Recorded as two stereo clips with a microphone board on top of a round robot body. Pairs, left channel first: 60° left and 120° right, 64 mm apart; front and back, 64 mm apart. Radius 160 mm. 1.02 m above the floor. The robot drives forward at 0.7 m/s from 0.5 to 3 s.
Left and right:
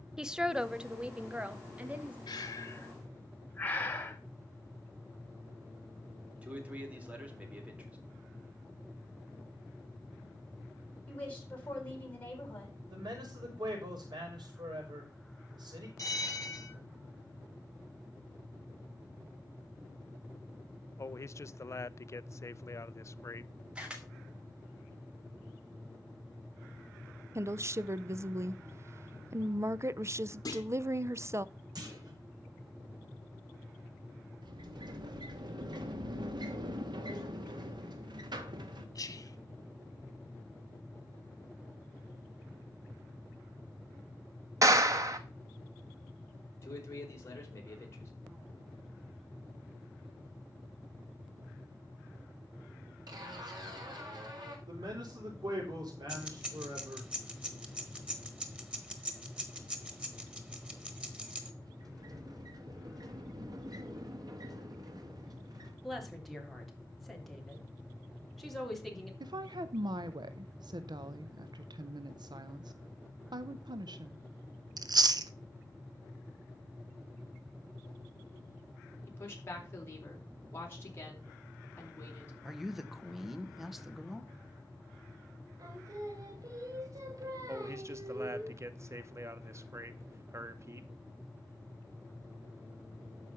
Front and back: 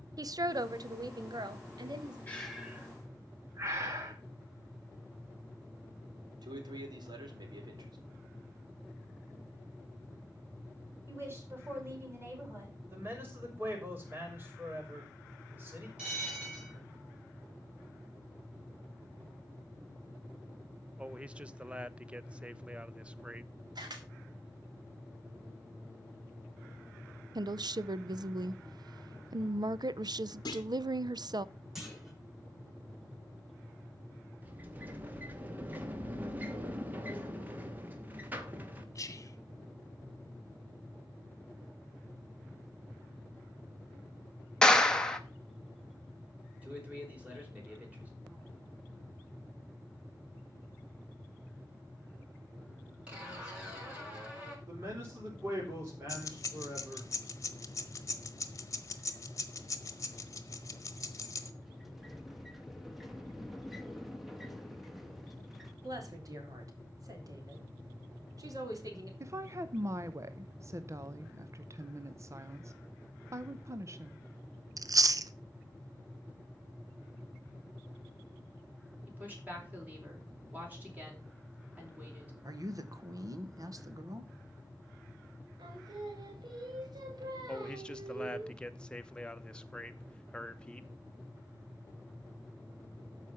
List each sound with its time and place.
0.2 s a woman speaking: 160° left, 0.9 m; by 2.2 s 170° left, 2 m
2.3 s breathing: 70° left, 0.6 m; by 4.2 s 125° left, 0.7 m
6.4 s a man speaking: 170° left, 3.5 m
11.1 s a woman speaking: 125° left, 7.5 m
12.9 s a man speaking: 120° right, 6 m
16.0 s a bell: 105° left, 6 m
21.0 s a man speaking: 110° left, 0.5 m
23.8 s a camera shutter: 165° left, 2.5 m
27.4 s a woman speaking: 170° right, 0.6 m
30.4 s a clunk: 30° left, 0.8 m
31.8 s a clunk: 95° right, 4 m
34.4 s a sliding door: 115° right, 1.3 m
39.0 s whispering: 45° left, 1.2 m
44.6 s a clap: 80° right, 1.0 m
46.6 s a man speaking: 110° left, 4.5 m
53.1 s a zipper: 105° right, 5.5 m
54.7 s a man speaking: 120° right, 3.5 m
56.1 s keys jangling: 45° right, 1.2 m
61.6 s a sliding door: 90° right, 1.3 m
65.8 s a woman speaking: 150° left, 3.5 m
69.2 s a woman speaking: 130° right, 0.6 m
74.8 s chewing: 145° right, 0.7 m
79.1 s a woman speaking: 115° left, 4.5 m
82.4 s a man speaking: 155° left, 1.7 m
85.6 s singing: 155° right, 2.5 m
87.5 s a man speaking: 75° right, 1.1 m